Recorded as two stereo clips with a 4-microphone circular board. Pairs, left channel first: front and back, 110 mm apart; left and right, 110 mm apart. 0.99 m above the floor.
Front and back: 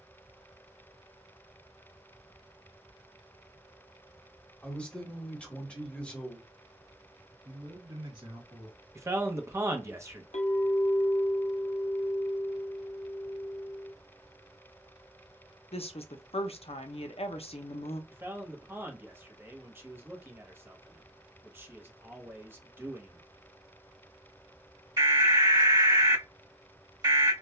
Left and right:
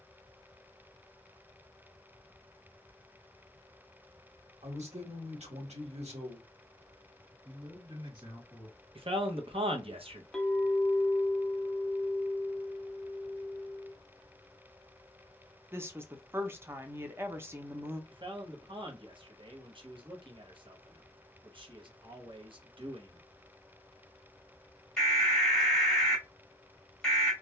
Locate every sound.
4.6 s a man speaking: 80° right, 1.2 m
7.5 s a man speaking: 130° right, 1.7 m
8.9 s a man speaking: 115° right, 0.7 m
10.3 s a clink: 5° left, 0.6 m
15.7 s a woman speaking: 25° right, 0.5 m
18.1 s a man speaking: 115° right, 0.9 m
25.0 s an alarm: 170° left, 1.6 m